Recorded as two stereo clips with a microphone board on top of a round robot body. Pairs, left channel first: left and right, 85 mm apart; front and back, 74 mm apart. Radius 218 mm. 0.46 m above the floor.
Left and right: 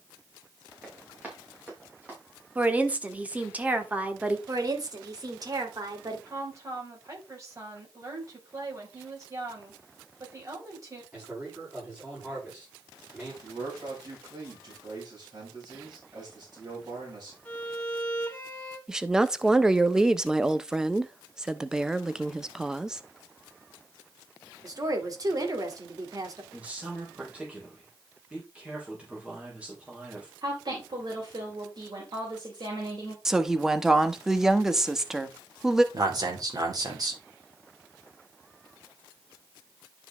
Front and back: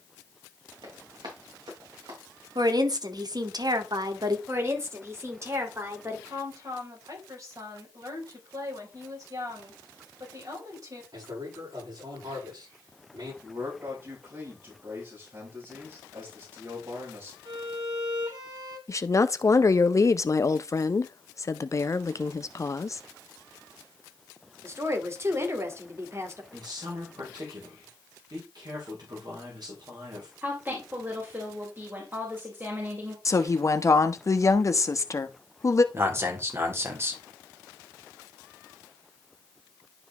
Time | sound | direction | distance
0.8 | running footsteps | 160° right | 4.5 m
2.5 | a woman speaking | 160° right | 1.6 m
4.5 | a woman speaking | 130° right | 3 m
6.3 | a woman speaking | 140° right | 4.5 m
11.1 | a man speaking | 160° right | 7.5 m
13.4 | a man speaking | 135° right | 4.5 m
17.4 | a violin | 160° left | 2.5 m
18.9 | a woman speaking | 10° right | 1.0 m
24.6 | a woman speaking | 130° right | 2.5 m
26.5 | a man speaking | 165° right | 3.5 m
30.4 | a woman speaking | 120° right | 3.5 m
33.2 | a woman speaking | 10° right | 1.3 m
35.9 | a man speaking | 125° right | 3.5 m